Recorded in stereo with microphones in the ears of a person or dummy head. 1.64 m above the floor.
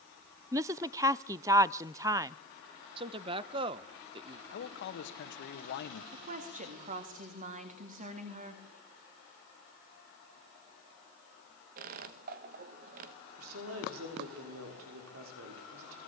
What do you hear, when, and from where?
0.5 s a woman speaking: 20° right (ahead or behind), 0.6 m
3.0 s a man speaking: 35° right (ahead or behind), 1.1 m
4.5 s a man speaking: 60° left (ahead or behind), 2 m
6.1 s a woman speaking: 35° right (ahead or behind), 3.5 m
11.8 s a squeak: 50° right (ahead or behind), 1.0 m
13.4 s a woman speaking: 85° right, 5.5 m